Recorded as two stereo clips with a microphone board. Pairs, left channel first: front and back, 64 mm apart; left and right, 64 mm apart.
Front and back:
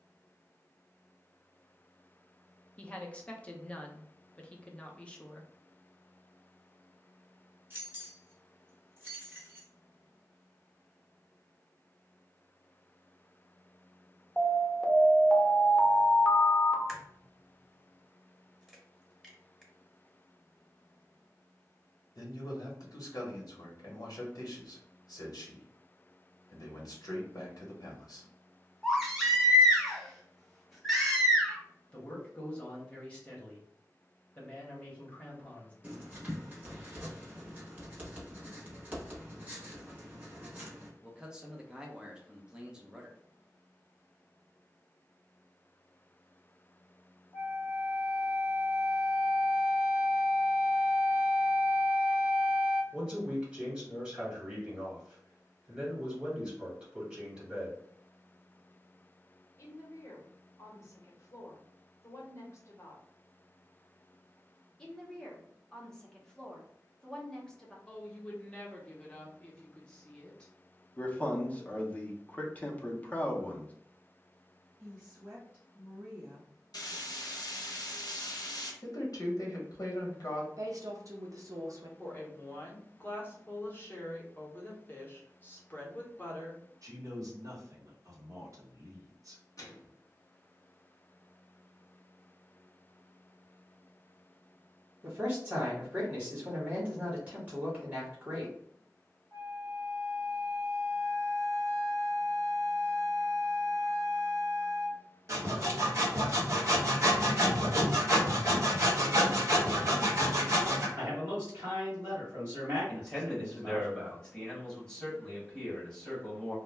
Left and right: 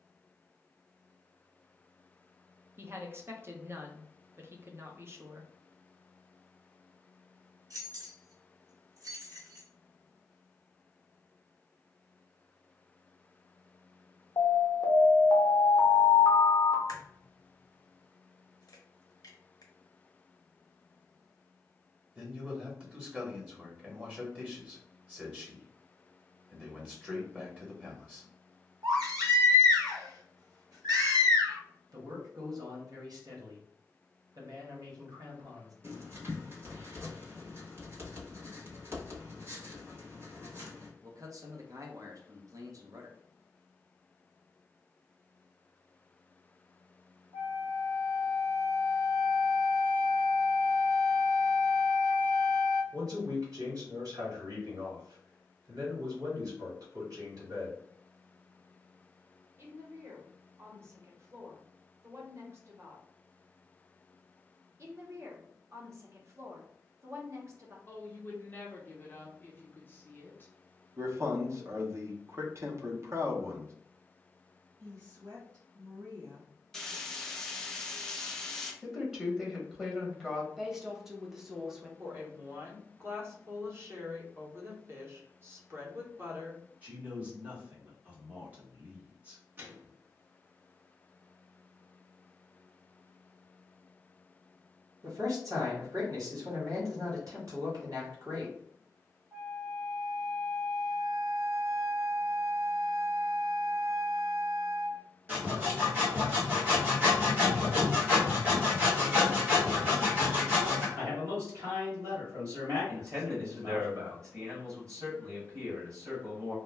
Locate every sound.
2.8 s a woman speaking: 65° right, 0.5 m
7.7 s keys jangling: 120° right, 1.2 m
14.4 s an alarm: 90° left, 0.6 m
16.9 s a crack: 90° left, 0.8 m
22.1 s a man speaking: 20° right, 0.8 m
28.8 s a baby crying: 90° right, 0.9 m
31.9 s a man speaking: 70° right, 0.9 m
35.8 s writing: 125° right, 0.9 m
41.0 s a man speaking: 105° right, 0.6 m
47.3 s a flute: 110° right, 0.9 m
52.9 s a man speaking: 110° right, 1.5 m
59.6 s a woman speaking: 40° right, 0.8 m
64.8 s a woman speaking: 75° right, 0.9 m
67.9 s a woman speaking: 65° left, 0.6 m
71.0 s a man speaking: 60° right, 0.6 m
74.8 s a woman speaking: 105° right, 1.6 m
76.7 s frying: 5° left, 0.6 m
78.8 s a woman speaking: 10° right, 0.8 m
80.6 s a woman speaking: 175° right, 0.7 m
82.0 s a woman speaking: 50° right, 0.9 m
86.8 s a man speaking: 155° right, 1.3 m
89.6 s a microwave: 30° right, 0.6 m
95.0 s a man speaking: 120° right, 1.5 m
99.3 s a flute: 140° right, 0.7 m
105.3 s sawing: 150° right, 1.2 m
111.0 s a man speaking: 125° right, 1.0 m
112.9 s a man speaking: 80° right, 1.2 m